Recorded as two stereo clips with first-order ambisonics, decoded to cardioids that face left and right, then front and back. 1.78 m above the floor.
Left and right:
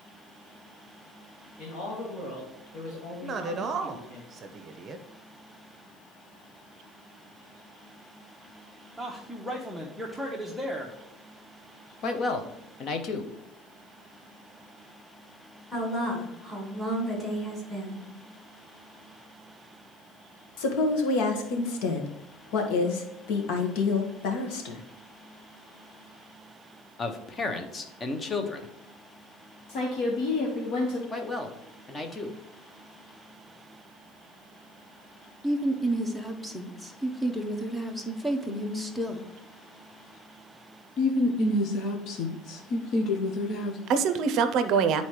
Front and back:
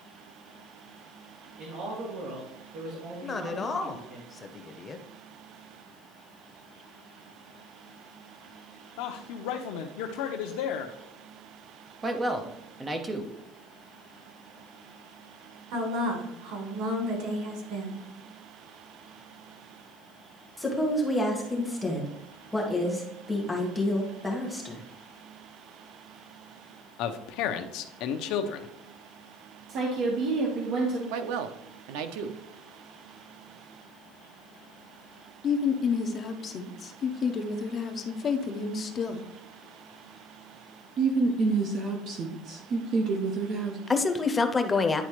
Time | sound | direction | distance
1.6 | a man speaking | 145° left | 2 m
3.2 | a man speaking | 50° right | 0.8 m
9.0 | a man speaking | 5° right | 0.7 m
12.0 | a man speaking | 110° left | 0.8 m
15.7 | a woman speaking | 170° left | 3.5 m
20.6 | a woman speaking | 85° left | 1.4 m
27.0 | a man speaking | 20° left | 0.8 m
29.7 | a woman speaking | 130° left | 1.4 m
31.1 | a man speaking | 170° left | 0.9 m
35.4 | a woman speaking | 5° left | 0.7 m
41.0 | a woman speaking | 130° left | 0.9 m
43.9 | a woman speaking | 70° right | 0.6 m